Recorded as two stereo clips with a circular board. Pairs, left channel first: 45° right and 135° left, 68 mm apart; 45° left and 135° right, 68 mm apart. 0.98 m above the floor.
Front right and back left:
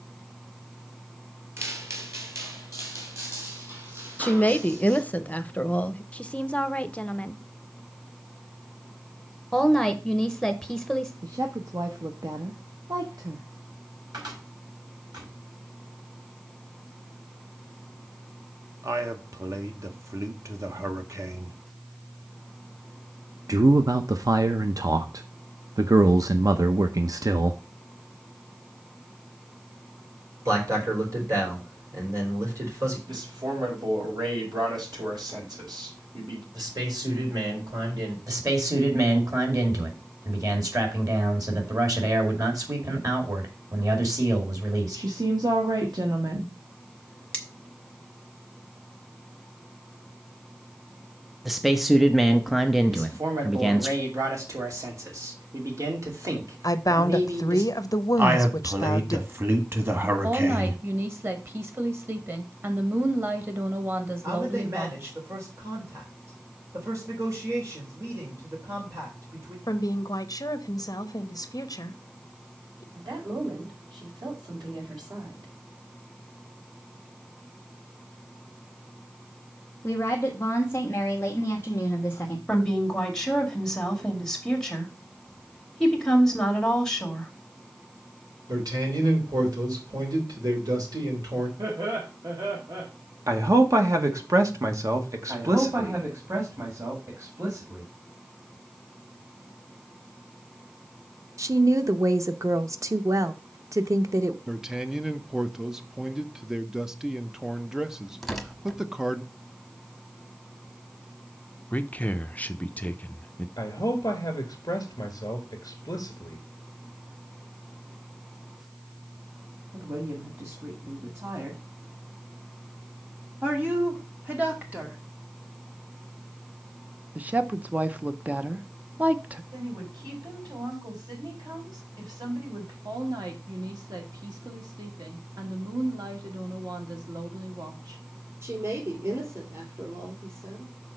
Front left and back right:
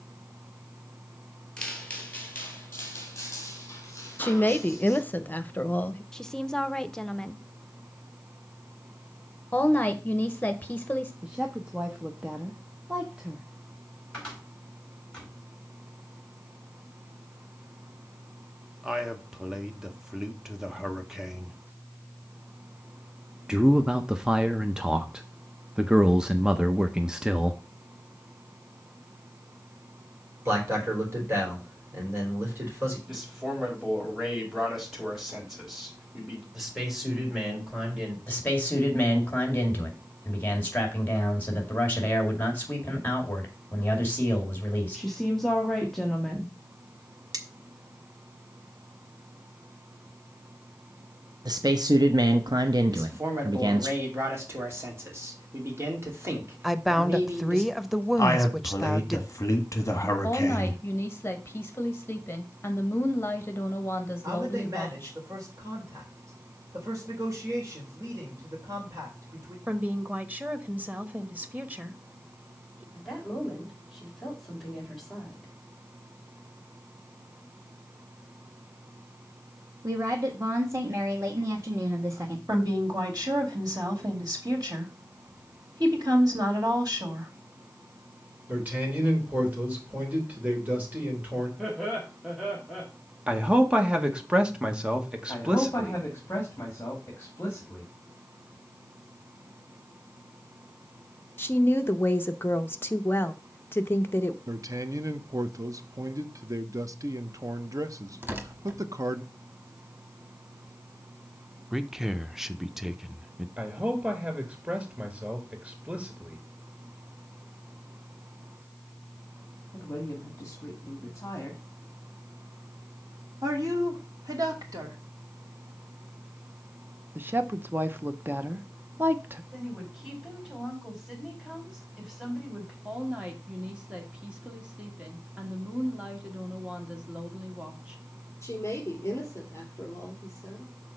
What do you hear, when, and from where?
1.6 s footsteps: 115° left, 1.2 m; by 5.0 s 85° left, 3 m
4.2 s a woman speaking: 5° left, 0.6 m
6.1 s a woman speaking: 15° right, 0.5 m
9.5 s a woman speaking: 35° left, 0.8 m
11.2 s a woman speaking: 150° left, 0.9 m
14.1 s a cupboard door: 120° left, 4 m
18.8 s a man speaking: 145° left, 1.0 m
23.5 s a man speaking: 145° left, 0.6 m
30.4 s a man speaking: 170° left, 3.5 m
33.1 s a man speaking: 135° left, 4.5 m
36.5 s a man speaking: 140° left, 4.5 m
38.3 s a man speaking: 105° left, 2.5 m
44.9 s a woman speaking: 130° left, 1.1 m
47.3 s cutlery clinking: 115° right, 1.4 m
51.5 s a man speaking: 135° right, 0.7 m
52.9 s a man speaking: 175° left, 2.5 m
56.6 s a woman speaking: 50° right, 0.6 m
58.2 s a man speaking: 85° left, 1.5 m
60.2 s a woman speaking: 90° left, 1.4 m
64.2 s a man speaking: straight behind, 3 m
69.7 s a woman speaking: 70° right, 0.9 m
72.9 s a woman speaking: 135° left, 4.5 m
79.8 s a woman speaking: 100° right, 1.3 m
82.5 s a woman speaking: 125° right, 2 m
88.5 s a man speaking: 160° left, 3 m
91.6 s laughter: 135° left, 1.7 m
93.3 s a man speaking: 155° left, 1.2 m
95.3 s a man speaking: 95° left, 2 m
101.4 s a woman speaking: 100° left, 0.7 m
104.5 s a man speaking: 145° right, 0.7 m
108.2 s tearing paper: 130° right, 0.9 m
111.7 s a man speaking: 60° right, 0.5 m
113.6 s a man speaking: 65° right, 1.7 m
119.7 s a woman speaking: 95° left, 1.9 m
123.4 s a woman speaking: 160° right, 2.5 m
127.2 s a woman speaking: 170° right, 0.6 m
129.5 s a woman speaking: 140° left, 4.5 m
132.8 s a woman speaking: 150° left, 2 m
138.4 s a woman speaking: 90° left, 4 m